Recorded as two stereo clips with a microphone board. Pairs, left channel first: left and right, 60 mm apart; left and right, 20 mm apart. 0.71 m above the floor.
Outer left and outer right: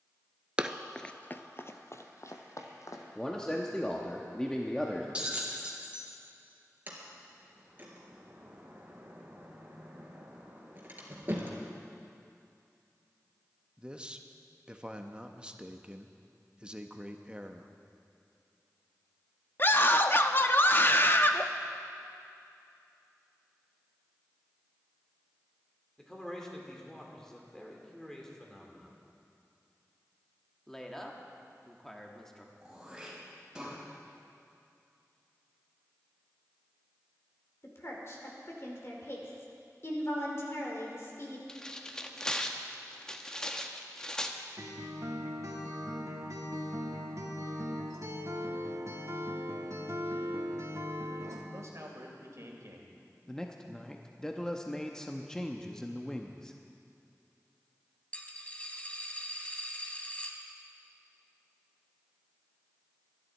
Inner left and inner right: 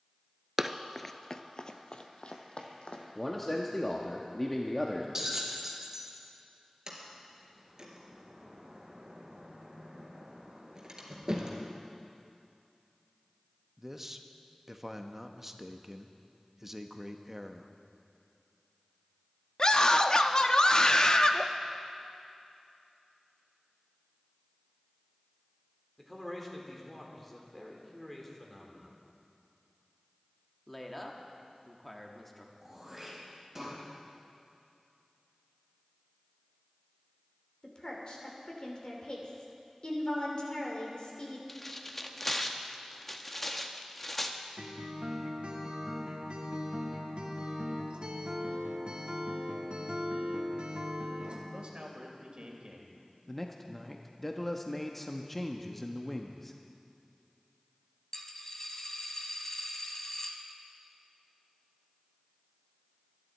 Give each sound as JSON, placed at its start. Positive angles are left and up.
{"t": 0.6, "sound": "running footsteps", "side_deg": -15, "distance_m": 0.7}
{"t": 3.1, "sound": "a man speaking", "side_deg": 10, "distance_m": 1.0}
{"t": 5.2, "sound": "a bell", "side_deg": -15, "distance_m": 2.0}
{"t": 6.9, "sound": "a sliding door", "side_deg": -30, "distance_m": 2.5}
{"t": 13.8, "sound": "a man speaking", "side_deg": -15, "distance_m": 0.8}
{"t": 19.6, "sound": "a scream", "side_deg": 35, "distance_m": 0.9}
{"t": 26.0, "sound": "a man speaking", "side_deg": 5, "distance_m": 2.5}
{"t": 30.7, "sound": "a woman speaking", "side_deg": 10, "distance_m": 1.5}
{"t": 32.6, "sound": "throat clearing", "side_deg": -5, "distance_m": 4.5}
{"t": 37.6, "sound": "a woman speaking", "side_deg": 50, "distance_m": 3.0}
{"t": 41.5, "sound": "tearing paper", "side_deg": 15, "distance_m": 0.9}
{"t": 44.6, "sound": "a guitar", "side_deg": -60, "distance_m": 1.6}
{"t": 51.5, "sound": "a man speaking", "side_deg": -55, "distance_m": 2.5}
{"t": 53.3, "sound": "a man speaking", "side_deg": 10, "distance_m": 0.7}
{"t": 58.1, "sound": "a dropped coin", "side_deg": 20, "distance_m": 1.4}